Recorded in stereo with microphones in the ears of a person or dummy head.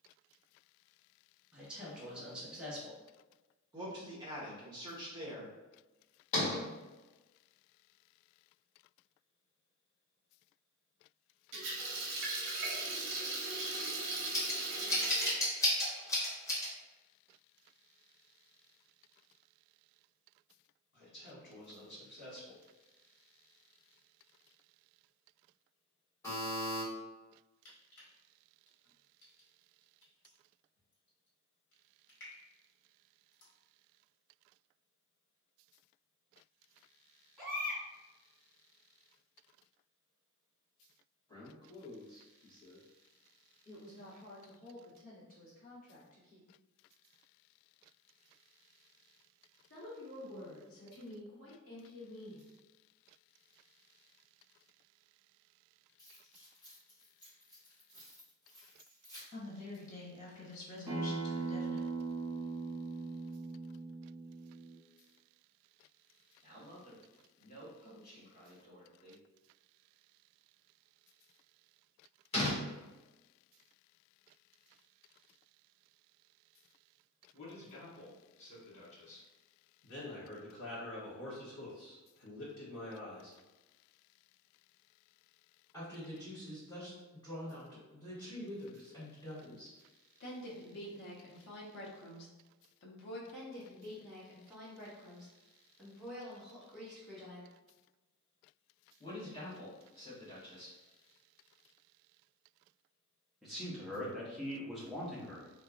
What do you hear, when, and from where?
1.5 s a man speaking: 10° right (ahead or behind), 0.8 m
3.7 s a man speaking: 20° right (ahead or behind), 0.8 m
6.3 s a sliding door: 40° left (ahead or behind), 0.9 m
11.5 s a running tap: 55° right (ahead or behind), 0.8 m
14.3 s scissors: 10° left (ahead or behind), 0.8 m
20.9 s a man speaking: 60° left (ahead or behind), 1.8 m
26.2 s a buzzer: 20° left (ahead or behind), 1.7 m
27.6 s crushing: 70° left (ahead or behind), 1.2 m
37.4 s a baby crying: 5° left (ahead or behind), 2.0 m
41.3 s a man speaking: 25° left (ahead or behind), 1.2 m
43.6 s a woman speaking: 45° left (ahead or behind), 1.2 m
49.7 s a woman speaking: 65° left (ahead or behind), 0.9 m
56.0 s keys jangling: 20° left (ahead or behind), 1.2 m
59.3 s a woman speaking: 35° left (ahead or behind), 1.1 m
60.9 s a guitar: 15° right (ahead or behind), 1.3 m
66.4 s a man speaking: 40° left (ahead or behind), 1.2 m
72.3 s a door slam: 35° left (ahead or behind), 0.6 m
77.3 s a man speaking: 30° left (ahead or behind), 1.1 m
79.8 s a man speaking: 80° left, 1.2 m
85.7 s a woman speaking: 20° left (ahead or behind), 1.6 m
90.2 s a woman speaking: 60° left (ahead or behind), 0.6 m
93.3 s a woman speaking: centre (ahead or behind), 1.6 m
99.0 s a man speaking: 25° left (ahead or behind), 1.3 m
103.4 s a man speaking: 5° right (ahead or behind), 0.7 m